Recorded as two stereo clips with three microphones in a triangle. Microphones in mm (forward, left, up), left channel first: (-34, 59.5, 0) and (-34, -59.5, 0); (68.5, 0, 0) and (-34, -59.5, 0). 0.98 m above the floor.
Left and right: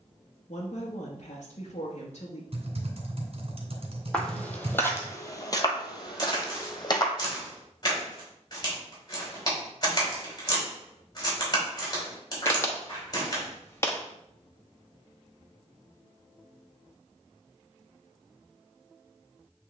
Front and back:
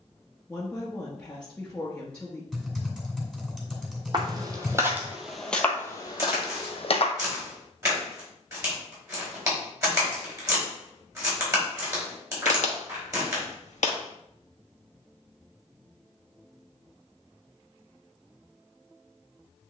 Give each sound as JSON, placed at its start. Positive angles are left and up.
{"t": 0.5, "sound": "a woman speaking", "azimuth_deg": 110, "distance_m": 1.1}
{"t": 2.5, "sound": "typing on a keyboard", "azimuth_deg": -60, "distance_m": 2.5}
{"t": 4.1, "sound": "footsteps", "azimuth_deg": 170, "distance_m": 1.6}
{"t": 6.2, "sound": "a crack", "azimuth_deg": 145, "distance_m": 3.5}
{"t": 12.4, "sound": "a crack", "azimuth_deg": 20, "distance_m": 1.1}